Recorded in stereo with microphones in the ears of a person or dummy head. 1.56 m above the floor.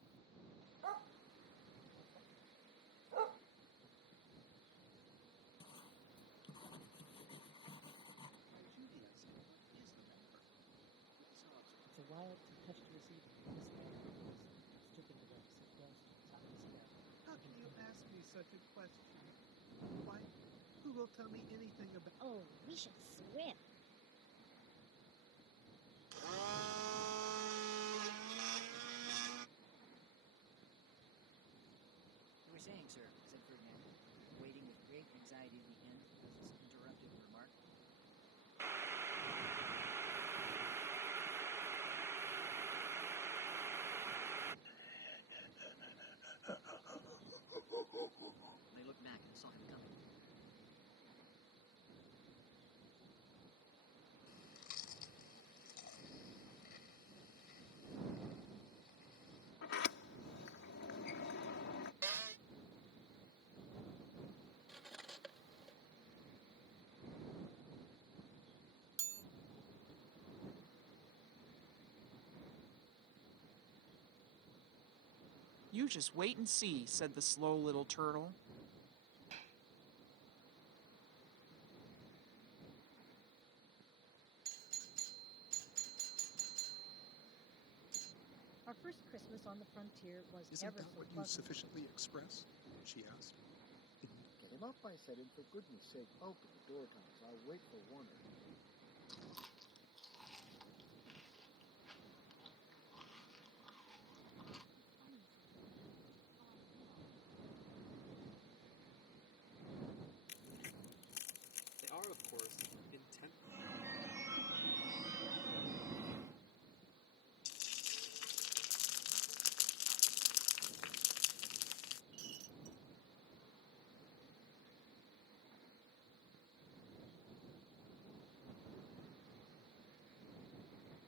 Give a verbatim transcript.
It's a wild, tempestuous evening. This man stripping the rocks of frost on his head. How can you ask me such a question? Why, who will tell me anything about... Oh, we should swim. You were saying, sir, said Ferdinand, waiting with great anxiety to the end of his interrupted remark. They looked back and saw him coming. You just wait and see, said the slow little turtle. Our first Christmas on the frontier was Isn't ever that so what pleasant. You sufficiently express? She asked. Get him up, I said, and for goodness sake, open the door, Thomas. I'll wait for Warner. They are, of course, intent.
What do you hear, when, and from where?
0.8 s a dog barking: 50° right (ahead or behind)
5.6 s writing: 20° left (ahead or behind)
8.5 s a man speaking: 75° right (ahead or behind)
11.8 s a man speaking: 40° right (ahead or behind)
17.3 s a man speaking: 85° right
22.2 s a woman speaking: 30° right (ahead or behind)
26.1 s a blender: 80° right
32.5 s a man speaking: 70° right (ahead or behind)
38.6 s boiling: 20° right (ahead or behind)
44.6 s laughter: 10° left (ahead or behind)
48.7 s a man speaking: 80° left
54.3 s chewing: 55° left (ahead or behind)
59.6 s a sliding door: 55° left (ahead or behind)
62.0 s a cupboard door: 5° right (ahead or behind)
64.7 s cutlery clinking: 5° left (ahead or behind)
69.0 s a chime: 15° right (ahead or behind)
75.7 s a woman speaking: 60° right (ahead or behind)
79.3 s a clap: 35° right (ahead or behind)
84.5 s a doorbell: 45° right (ahead or behind)
88.7 s a woman speaking: 10° left (ahead or behind)
90.5 s a man speaking: 80° left
94.4 s a man speaking: 15° left (ahead or behind)
99.1 s chewing: 10° left (ahead or behind)
104.8 s a woman speaking: 45° right (ahead or behind)
110.3 s a crack: 45° left (ahead or behind)
111.8 s a man speaking: 40° left (ahead or behind)
113.4 s a phone ringing: 15° right (ahead or behind)
117.5 s frying: 75° left (ahead or behind)
122.1 s breaking glass: 40° right (ahead or behind)